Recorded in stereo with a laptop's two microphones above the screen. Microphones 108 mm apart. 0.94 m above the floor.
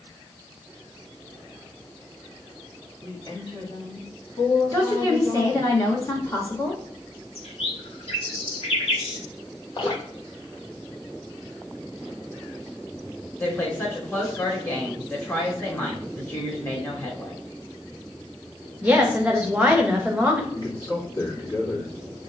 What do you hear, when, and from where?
3.0 s a woman speaking: 35° left (ahead or behind), 2 m
4.7 s a woman speaking: 30° left (ahead or behind), 2 m
7.3 s a bird: 60° left (ahead or behind), 1.6 m
9.8 s dripping: 45° left (ahead or behind), 1.6 m
13.4 s a woman speaking: 15° left (ahead or behind), 2 m
18.8 s a woman speaking: 15° right (ahead or behind), 1.0 m
20.5 s a man speaking: 40° left (ahead or behind), 2.5 m